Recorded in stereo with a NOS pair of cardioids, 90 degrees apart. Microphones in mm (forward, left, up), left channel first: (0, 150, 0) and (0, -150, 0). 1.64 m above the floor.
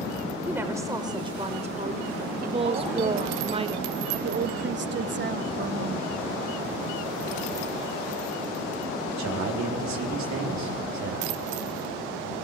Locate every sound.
0.5 s a woman speaking: 5° right, 5 m; by 3.4 s 40° right, 6.5 m
2.4 s a woman speaking: 20° right, 0.8 m
4.2 s a woman speaking: 40° right, 1.6 m
9.2 s a man speaking: 65° right, 5 m